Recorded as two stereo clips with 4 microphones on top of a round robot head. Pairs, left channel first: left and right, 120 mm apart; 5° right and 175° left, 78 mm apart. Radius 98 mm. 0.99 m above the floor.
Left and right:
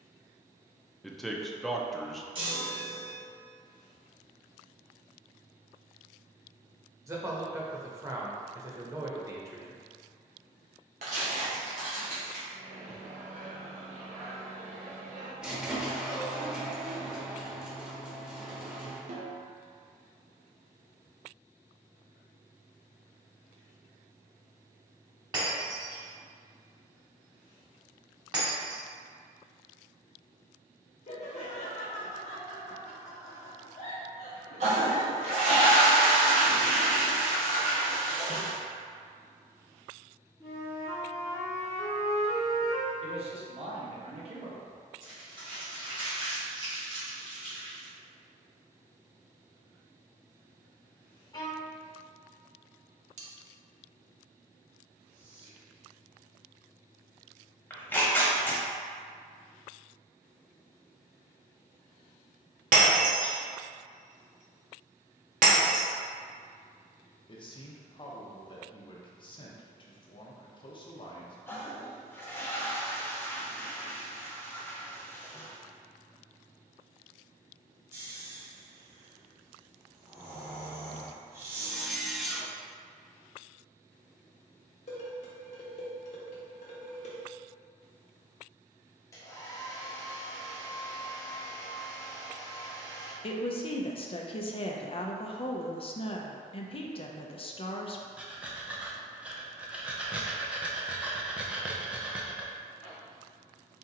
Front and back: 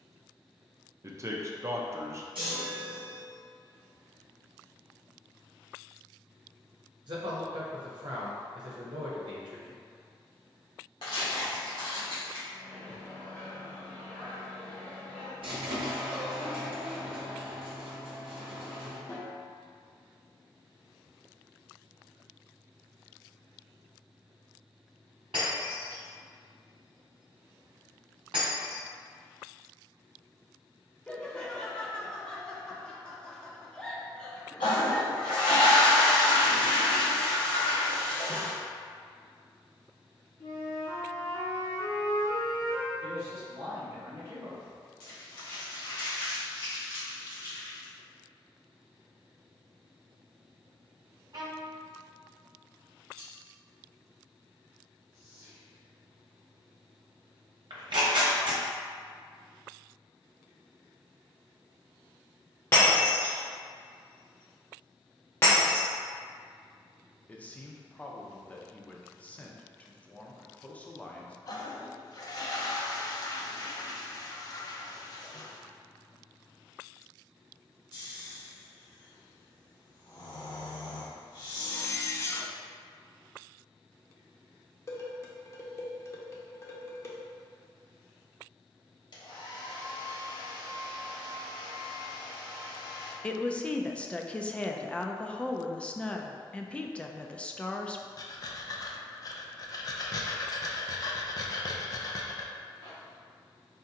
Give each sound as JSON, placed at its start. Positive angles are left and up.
{"t": 1.0, "sound": "a man speaking", "azimuth_deg": 180, "distance_m": 0.7}
{"t": 2.4, "sound": "a chime", "azimuth_deg": -135, "distance_m": 1.5}
{"t": 7.1, "sound": "a man speaking", "azimuth_deg": -155, "distance_m": 1.0}
{"t": 11.0, "sound": "tearing paper", "azimuth_deg": -55, "distance_m": 1.2}
{"t": 12.5, "sound": "a microwave", "azimuth_deg": -80, "distance_m": 1.0}
{"t": 15.4, "sound": "a squeak", "azimuth_deg": -170, "distance_m": 0.9}
{"t": 19.1, "sound": "a snare drum", "azimuth_deg": -60, "distance_m": 0.7}
{"t": 25.3, "sound": "breaking glass", "azimuth_deg": -140, "distance_m": 1.2}
{"t": 31.1, "sound": "laughter", "azimuth_deg": 75, "distance_m": 0.7}
{"t": 34.6, "sound": "a toilet flushing", "azimuth_deg": -45, "distance_m": 0.6}
{"t": 40.4, "sound": "a flute", "azimuth_deg": -5, "distance_m": 1.3}
{"t": 43.0, "sound": "a man speaking", "azimuth_deg": -125, "distance_m": 1.3}
{"t": 45.0, "sound": "crumpling", "azimuth_deg": -30, "distance_m": 1.6}
{"t": 51.3, "sound": "a violin", "azimuth_deg": 145, "distance_m": 0.9}
{"t": 53.2, "sound": "cutlery clinking", "azimuth_deg": -120, "distance_m": 0.7}
{"t": 55.1, "sound": "whispering", "azimuth_deg": -130, "distance_m": 1.2}
{"t": 57.7, "sound": "tearing paper", "azimuth_deg": 165, "distance_m": 1.0}
{"t": 62.7, "sound": "breaking glass", "azimuth_deg": -70, "distance_m": 0.9}
{"t": 67.3, "sound": "a man speaking", "azimuth_deg": 65, "distance_m": 0.8}
{"t": 71.5, "sound": "a toilet flushing", "azimuth_deg": 20, "distance_m": 0.8}
{"t": 77.9, "sound": "snoring", "azimuth_deg": -25, "distance_m": 1.1}
{"t": 81.6, "sound": "a zipper", "azimuth_deg": 0, "distance_m": 0.5}
{"t": 84.9, "sound": "dishes clattering", "azimuth_deg": 50, "distance_m": 0.8}
{"t": 89.1, "sound": "a hair dryer", "azimuth_deg": 20, "distance_m": 0.9}
{"t": 93.2, "sound": "a woman speaking", "azimuth_deg": 70, "distance_m": 0.5}
{"t": 98.2, "sound": "breathing", "azimuth_deg": -15, "distance_m": 0.6}
{"t": 102.8, "sound": "a zipper", "azimuth_deg": 5, "distance_m": 1.6}